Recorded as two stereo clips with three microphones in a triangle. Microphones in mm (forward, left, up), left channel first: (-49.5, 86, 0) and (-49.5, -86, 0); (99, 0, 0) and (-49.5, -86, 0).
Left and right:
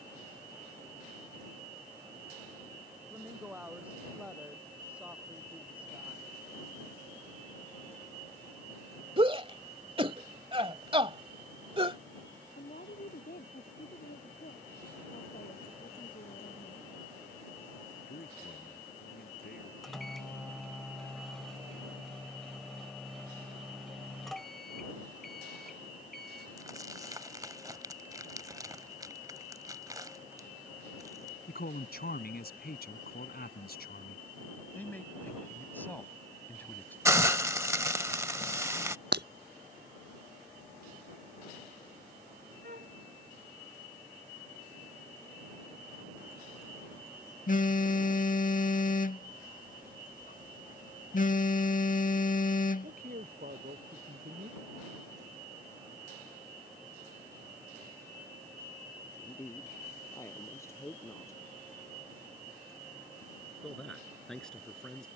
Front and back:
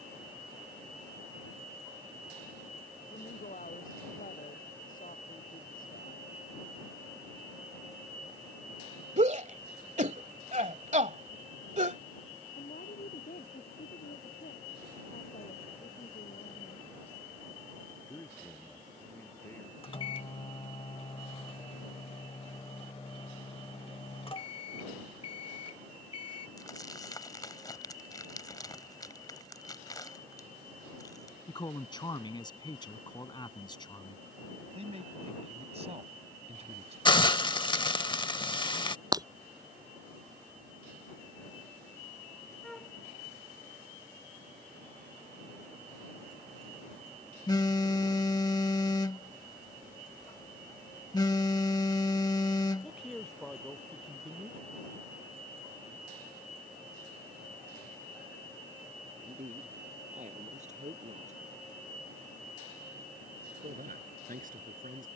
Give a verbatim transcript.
Flamingo hours fluttered softly through the sky. And why did he begin so stupidly as a kid? Asked Iris, listening to her own head. We call him charming as Pater called Athens charming. They make thinking itself intuitive. Look here, Sparkle, he continued. Indeed, I almost hope not. All that, thanks to her friends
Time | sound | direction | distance
3.0 | a woman speaking | 10° right | ?
9.2 | a shout | 135° right | ?
12.6 | a woman speaking | 60° left | ?
18.1 | a man speaking | 105° left | ?
19.8 | a microwave | straight ahead | ?
26.6 | crumpling | 30° right | ?
31.5 | a man speaking | 90° left | ?
34.7 | a man speaking | 170° left | ?
37.0 | a hiss | 25° right | ?
39.1 | breaking glass | 80° right | ?
42.6 | a flute | 55° right | ?
47.5 | a phone buzzing | 90° left | ?
52.8 | a man speaking | 60° right | ?
59.2 | a man speaking | 165° left | ?
63.6 | a man speaking | 175° left | ?